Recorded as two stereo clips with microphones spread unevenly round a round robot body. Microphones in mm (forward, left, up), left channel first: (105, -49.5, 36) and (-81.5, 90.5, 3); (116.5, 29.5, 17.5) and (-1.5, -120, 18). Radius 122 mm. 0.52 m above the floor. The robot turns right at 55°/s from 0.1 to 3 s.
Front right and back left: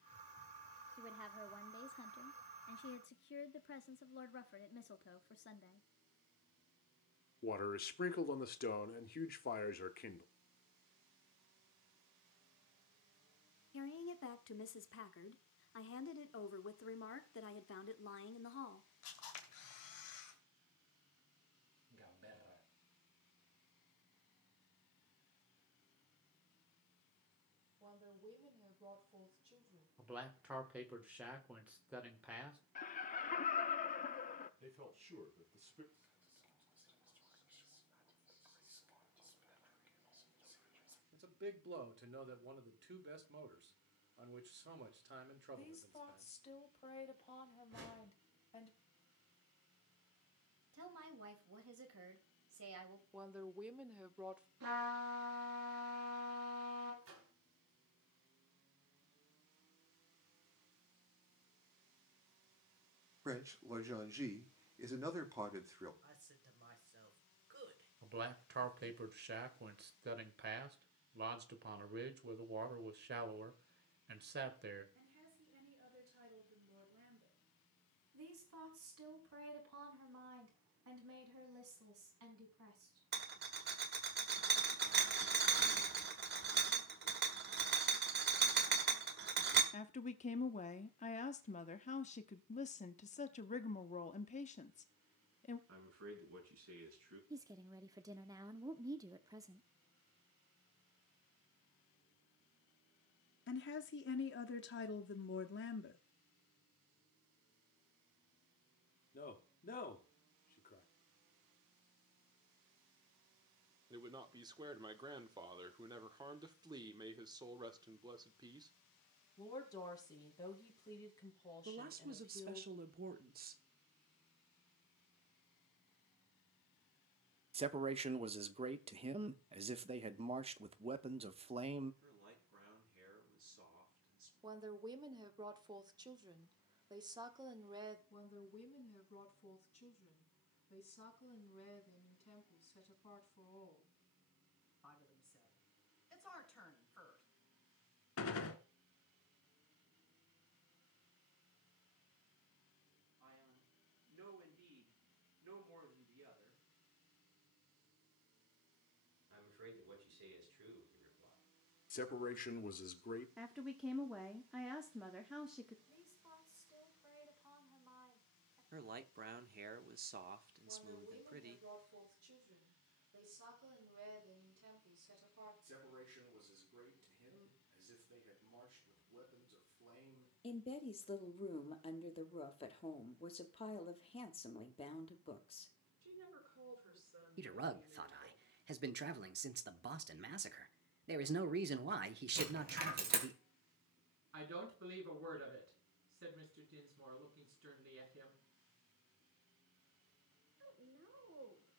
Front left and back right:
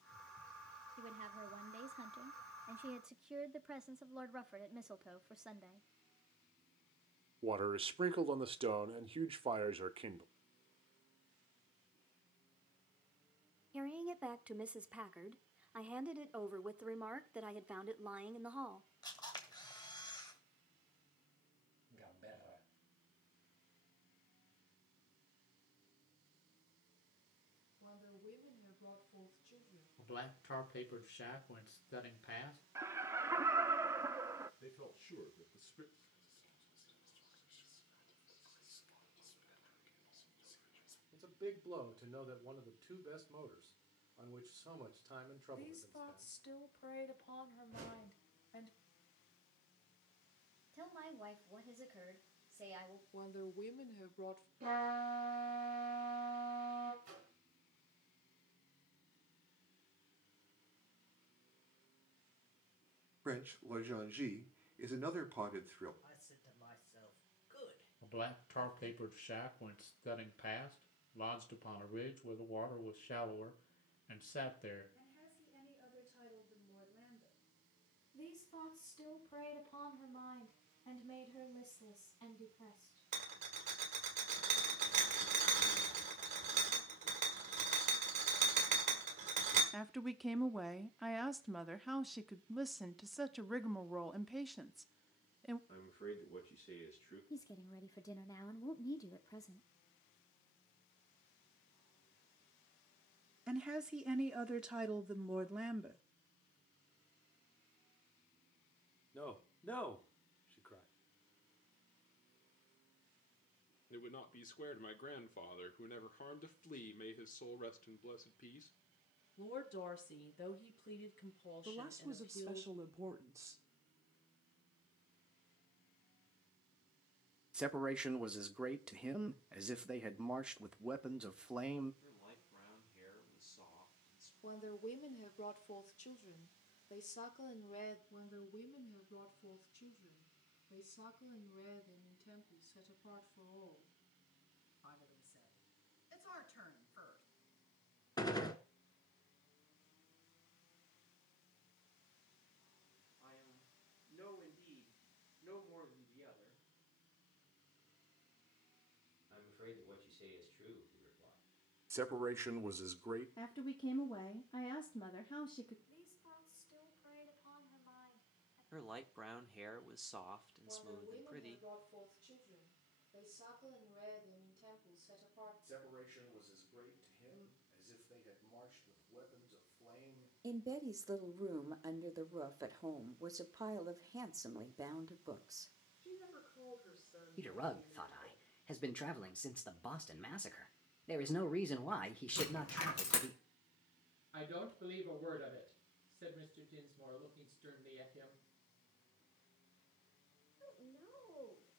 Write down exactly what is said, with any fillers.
She would have her one day's hunting, and she had secured the presence of Lord Rufford at Mistletoe for Sunday. Water is sprinkled on the stone, and huge fires are kindled. Carrying it back to Missus Packard, I handed it over with the remark that I had found it lying in the hall. Gamberra. While the women have brought forth children. A black tar-papered shack went scudding past. They felt sure that the spirits... It's a big blow to know that one of the two best motors, on which so much time and trouble These has been thoughts spent. Still preyed upon her mind, and... Tell my wife what has occurred. Say I will... While their women have brought... French La Jangie is another potted thrill. I said to myself, good. A black tar-papered shack went scudding past, lodged upon a ridge where the water was shallower, and sat there. And has he any other title than Lord Lambeth? These thoughts still preyed upon her mind, and made her listless and depressed. After we came away, I asked Mother how she could listen to such a rigmarole in patience. And I'm afraid that what you say is true. He's getting ready for dinner now and won't need you at present. And has he any other title than Lord Lambeth? No, no, she cried. It would not be square to my grandfather, who never harmed a flea, may his soul rest in blessed peace. Lord Darcy, though he pleaded compulsion... The last was of special importance. Separation was as great to him as if they had marched with weapons of flame. Her light brown hair was soft. When their women have brought forth children, they suckle and wreathe. When their women have brought forth children, they suckle and wreathe in temples set apart for all. Finally said, it's our turn first. I am no indeed, no more than the other. I'm afraid that what you say is true, he replied. Separation was as great. After we came away, I asked Mother how she could... These thoughts still preyed upon her mind. Her light brown hair was soft and smooth and pretty. When the women brought forth children, they suckle and wreathe in temples set apart. Separation was as great to him as if they had marched with weapons of flame. In Betty's little room under the roof at home was a pile of handsomely bound books. She never called her son. Peter Rugg, thought I, has been traveling since the Boston Massacre. There is no reason why he should not travel to the... I don't believe a word of it, said Mister Dinsmore, looking sternly at him. Oh, no.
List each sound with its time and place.
1.0 s a woman speaking: 155° right, 0.8 m; by 5.9 s 45° right, 0.8 m
7.4 s a man speaking: 80° right, 0.9 m
13.7 s a woman speaking: 50° right, 1.0 m
19.0 s a camera shutter: 15° right, 2.5 m
21.9 s a man speaking: straight behind, 4 m
27.8 s a woman speaking: 80° left, 3.5 m
30.0 s a man speaking: 65° left, 1.9 m
32.8 s laughter: 70° right, 0.7 m
34.6 s a man speaking: 85° left, 3.5 m
35.9 s whispering: 60° left, 2.5 m
41.1 s a man speaking: 165° left, 1.9 m
45.5 s a woman speaking: 30° left, 2.5 m
47.7 s a whoosh: straight behind, 2 m
50.7 s a woman speaking: 155° left, 2.5 m
53.1 s a woman speaking: 65° left, 1.0 m
54.6 s a trumpet: 175° left, 9.5 m
57.0 s a microwave: 175° left, 3 m
63.2 s a man speaking: 170° left, 1.4 m
66.0 s a man speaking: 110° left, 3 m
68.0 s a man speaking: 105° left, 1.8 m
75.0 s a woman speaking: 150° left, 9.5 m
78.1 s a woman speaking: 125° left, 6 m
83.1 s a rattle: straight behind, 1.7 m
89.7 s a woman speaking: 40° right, 0.9 m
95.7 s a man speaking: 120° left, 5.5 m
97.3 s a woman speaking: 105° left, 0.7 m
103.5 s a woman speaking: 45° right, 0.9 m
109.1 s a man speaking: 25° right, 1.4 m
113.9 s a man speaking: 85° left, 1.4 m
119.4 s a woman speaking: 40° left, 4.5 m
121.7 s a woman speaking: 160° left, 1.0 m
127.5 s a man speaking: 150° left, 0.7 m
132.0 s a man speaking: 115° left, 5.5 m
134.4 s a woman speaking: 85° left, 1.4 m
138.1 s a woman speaking: 30° left, 5.5 m
144.8 s a woman speaking: 50° left, 6 m
148.2 s a gunshot: 20° right, 1.4 m
153.2 s a man speaking: 135° left, 7.5 m
159.3 s a man speaking: 160° left, 9 m
161.9 s a man speaking: 65° right, 1.1 m
163.4 s a woman speaking: 75° left, 1.3 m
165.9 s a woman speaking: 65° left, 5 m
168.7 s a man speaking: 145° left, 1.0 m
170.7 s a woman speaking: 160° left, 8 m
175.6 s a man speaking: 150° left, 8.5 m
180.4 s a woman speaking: 85° right, 1.2 m
186.0 s a woman speaking: 140° left, 8 m
187.4 s a man speaking: 135° left, 1.0 m
192.3 s a dropped coin: 90° left, 2 m
194.3 s a woman speaking: 175° left, 6.5 m
200.6 s a woman speaking: 125° left, 3 m